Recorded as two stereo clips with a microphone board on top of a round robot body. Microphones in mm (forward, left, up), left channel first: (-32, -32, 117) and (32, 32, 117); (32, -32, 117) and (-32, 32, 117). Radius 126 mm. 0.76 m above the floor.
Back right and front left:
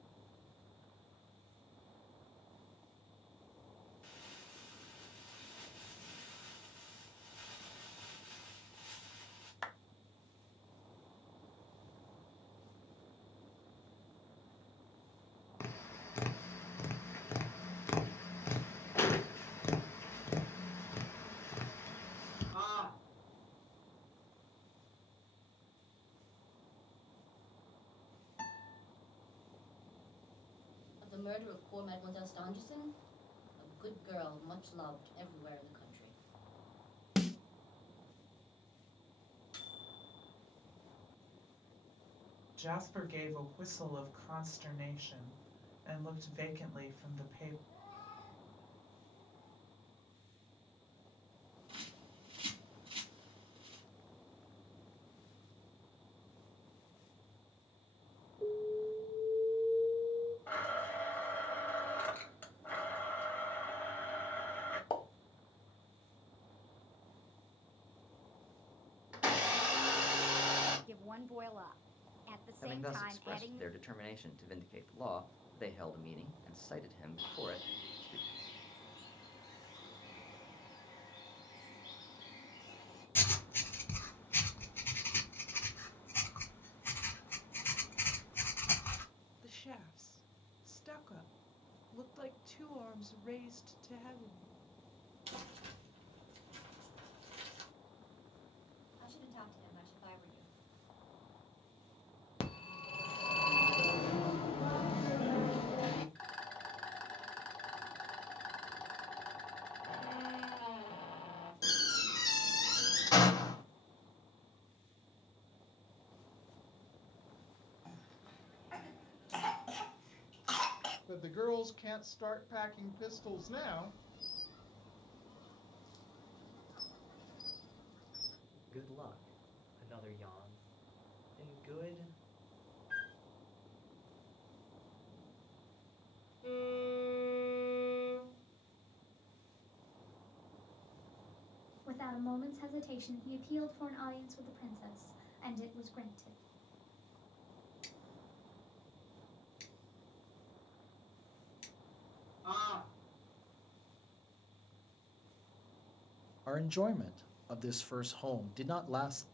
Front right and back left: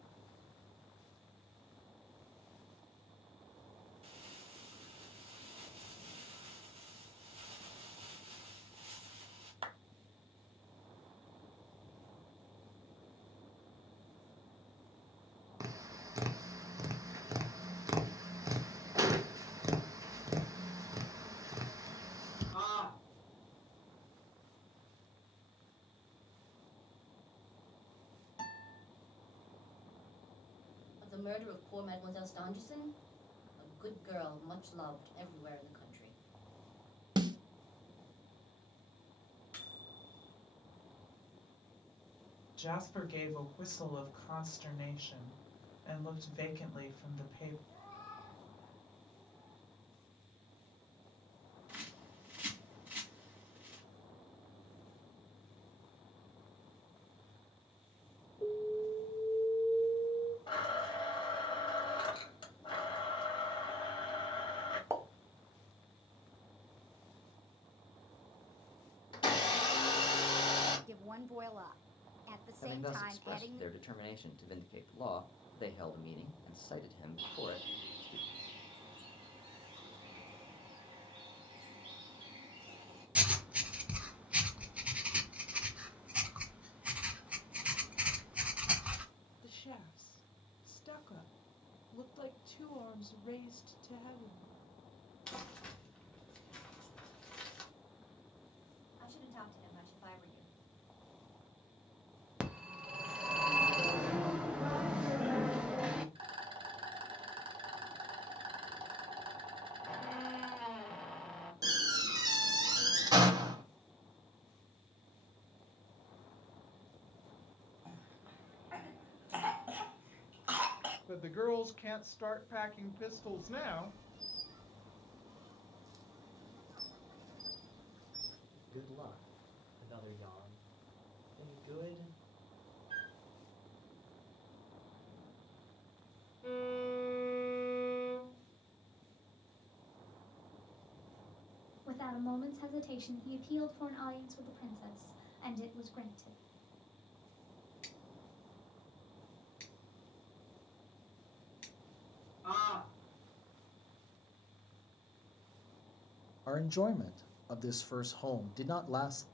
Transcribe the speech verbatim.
The murder of poor Mademoiselle Stangerson, a good girl, much loved everywhere in the country. Jasper gave a whistle of consternation and looked vacantly from the paper. One boil up. At the same Having thus time, expressed adding their determination to vindicate the law, they held a meeting and cited him before it. The shafts, stuck up, looked like two arms raised to heaven. I shouldn't talk to him much if I were you. But the girls can't start packing pistols now. Good luck. Another yawn. And good... Without a moment's hesitation, he appealed for an audience with the princess, and it was granted. Our enjoyment of this first home did not last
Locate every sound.
4.0 s crumpling: 145° left, 0.6 m
9.6 s a clap: 140° left, 0.7 m
15.6 s tapping: 170° left, 0.6 m
22.5 s a scream: 20° right, 1.3 m
28.4 s a guitar: 65° right, 1.7 m
31.0 s a woman speaking: 100° right, 1.7 m
37.2 s a snare drum: 130° left, 0.5 m
39.5 s a microwave: 115° right, 1.2 m
42.6 s a woman speaking: 15° right, 1.7 m
47.7 s a cat meowing: 110° right, 1.4 m
51.7 s a bird: 60° left, 1.3 m
58.4 s an alarm: 15° right, 1.8 m
60.5 s a blender: 65° right, 1.6 m
64.9 s a pop: 165° right, 0.7 m
69.1 s a blender: 30° right, 2 m
70.9 s a woman speaking: 95° left, 0.6 m
72.6 s a man speaking: 55° right, 0.6 m
77.2 s a bird: 175° left, 1.0 m
83.2 s writing: 165° right, 0.8 m
89.4 s a woman speaking: 50° right, 0.8 m
95.3 s crumpling: 35° left, 0.7 m
99.0 s a woman speaking: 110° right, 1.9 m
102.4 s a phone ringing: 145° right, 0.6 m
106.2 s a rattle: 145° left, 1.0 m
109.9 s a squeak: 130° right, 0.8 m
111.6 s a door slam: straight behind, 0.8 m
117.8 s a cough: 150° left, 0.9 m
121.1 s a woman speaking: 105° right, 0.8 m
123.2 s a squeak: 175° right, 0.7 m
128.7 s a man speaking: 115° left, 0.9 m
132.9 s a flute: 125° left, 0.8 m
136.4 s a violin: 115° right, 0.5 m
141.9 s a woman speaking: 80° right, 1.7 m
147.8 s scissors: 120° right, 2 m
152.4 s a scream: 25° left, 1.4 m
156.5 s a man speaking: 35° right, 0.5 m